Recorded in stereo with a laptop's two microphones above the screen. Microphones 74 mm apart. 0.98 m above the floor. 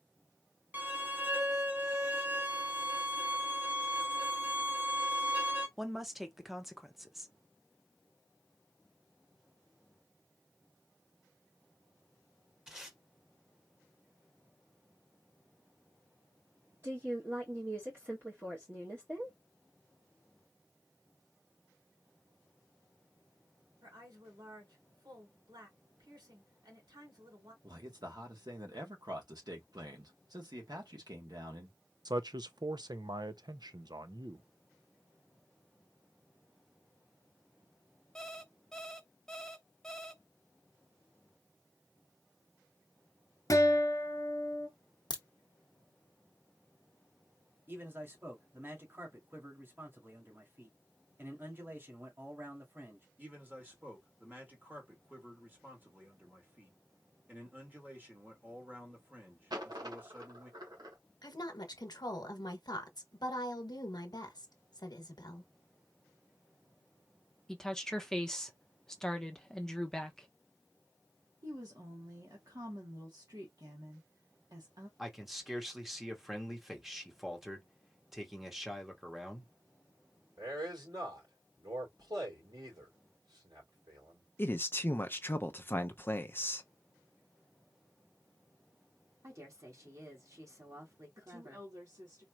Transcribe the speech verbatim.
One must take the consequences. Do you like new music simply for its newness, then? Her eyes were large, full, black, piercing, and at times a little wild. Why, it's the hottest thing that ever crossed the Staked Plains since the Apaches came down and... Such as forcing my attentions on you. Even as I spoke, the magic carpet quivered responsively under my feet, and an undulation went all round the fringe. Even as I spoke, the magic carpet quivered responsively under my feet, and an undulation went all round the fringe, as though a sudden wind... I've not much control of my thoughts, but I'll do my best, said Isabel. He touched her face, started, and drew back. He was only a common little street gamin. As up. I can scarcely see a friendly face, she faltered, taking a shy look around. There is not, nor play neither, snapped Phelan. It is too much trouble to find a place. I dare say she is. She's so awfully clever. The two elder sisters.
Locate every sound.
0.7 s a violin: 25° right (ahead or behind), 0.9 m
5.8 s a woman speaking: centre (ahead or behind), 0.8 m
12.7 s tape being pulled: 5° right (ahead or behind), 1.2 m
16.8 s a woman speaking: 30° right (ahead or behind), 1.2 m
23.8 s a woman speaking: 75° right (ahead or behind), 3 m
27.6 s a man speaking: 70° right (ahead or behind), 1.5 m
32.0 s a man speaking: 70° right (ahead or behind), 0.6 m
38.1 s an alarm clock: 10° left (ahead or behind), 0.6 m
43.5 s a guitar: 50° left (ahead or behind), 1.0 m
45.1 s a crack: 80° left, 0.8 m
47.7 s a man speaking: 35° right (ahead or behind), 2 m
53.2 s a man speaking: 25° right (ahead or behind), 1.5 m
59.5 s a dropped coin: 70° right (ahead or behind), 1.8 m
61.2 s a woman speaking: 65° left (ahead or behind), 1.1 m
67.5 s a woman speaking: 10° left (ahead or behind), 0.7 m
71.4 s a woman speaking: 60° right (ahead or behind), 1.4 m
75.0 s a man speaking: centre (ahead or behind), 1.0 m
80.4 s a man speaking: 70° right (ahead or behind), 3 m
84.4 s a man speaking: 30° left (ahead or behind), 0.5 m
89.2 s a woman speaking: 50° right (ahead or behind), 2 m
91.2 s a woman speaking: 55° right (ahead or behind), 1.6 m